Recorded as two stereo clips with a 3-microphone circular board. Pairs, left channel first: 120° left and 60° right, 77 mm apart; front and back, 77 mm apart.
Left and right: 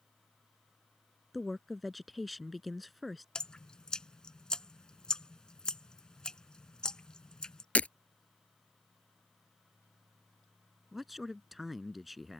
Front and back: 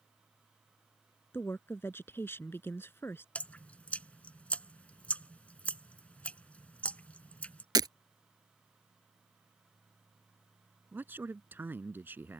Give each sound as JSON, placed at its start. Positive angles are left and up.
{"t": 1.3, "sound": "a woman speaking", "azimuth_deg": 30}
{"t": 3.4, "sound": "dripping", "azimuth_deg": 50}
{"t": 7.8, "sound": "breaking glass", "azimuth_deg": -175}
{"t": 10.9, "sound": "a man speaking", "azimuth_deg": -150}